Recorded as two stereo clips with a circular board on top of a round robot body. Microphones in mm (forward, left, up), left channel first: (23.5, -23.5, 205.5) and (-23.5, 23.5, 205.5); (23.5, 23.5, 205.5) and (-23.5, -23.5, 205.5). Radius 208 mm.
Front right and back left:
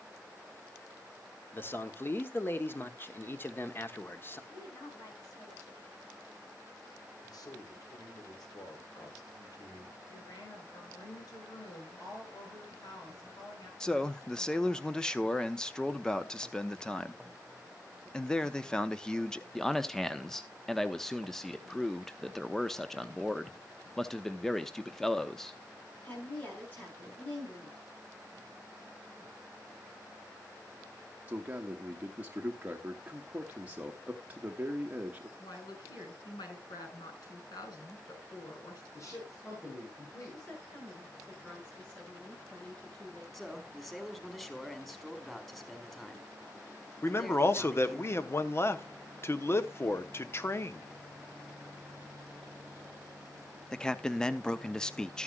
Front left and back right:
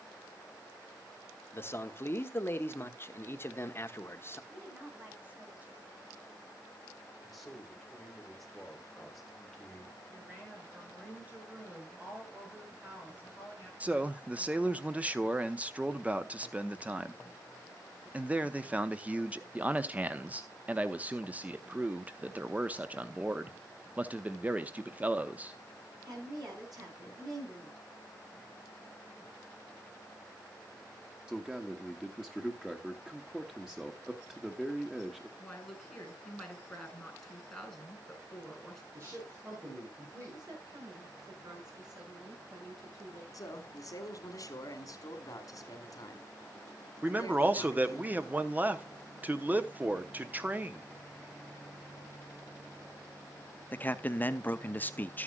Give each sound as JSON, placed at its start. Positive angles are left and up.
{"t": 1.5, "sound": "a man speaking", "azimuth_deg": 0, "distance_m": 1.3}
{"t": 4.5, "sound": "a woman speaking", "azimuth_deg": -70, "distance_m": 5.0}
{"t": 7.2, "sound": "a man speaking", "azimuth_deg": -40, "distance_m": 3.5}
{"t": 10.1, "sound": "a woman speaking", "azimuth_deg": -70, "distance_m": 6.5}
{"t": 13.8, "sound": "a man speaking", "azimuth_deg": -105, "distance_m": 1.1}
{"t": 19.5, "sound": "a man speaking", "azimuth_deg": -120, "distance_m": 1.1}
{"t": 26.1, "sound": "a woman speaking", "azimuth_deg": -110, "distance_m": 9.0}
{"t": 31.3, "sound": "a man speaking", "azimuth_deg": 160, "distance_m": 1.4}
{"t": 35.4, "sound": "a woman speaking", "azimuth_deg": -40, "distance_m": 6.0}
{"t": 38.9, "sound": "a man speaking", "azimuth_deg": -90, "distance_m": 5.0}
{"t": 40.3, "sound": "a woman speaking", "azimuth_deg": -120, "distance_m": 7.0}
{"t": 43.3, "sound": "a man speaking", "azimuth_deg": 40, "distance_m": 2.5}
{"t": 47.0, "sound": "a man speaking", "azimuth_deg": -80, "distance_m": 1.2}
{"t": 53.7, "sound": "a man speaking", "azimuth_deg": 20, "distance_m": 0.9}